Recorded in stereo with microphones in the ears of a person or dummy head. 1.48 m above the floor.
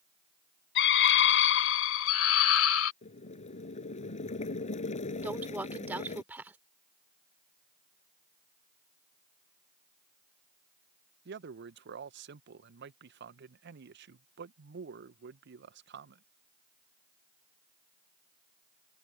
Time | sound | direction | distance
0.8 | a scream | 65° left (ahead or behind) | ?
3.0 | boiling | 35° left (ahead or behind) | ?
5.2 | a woman speaking | 10° right (ahead or behind) | ?
11.2 | a man speaking | 55° right (ahead or behind) | ?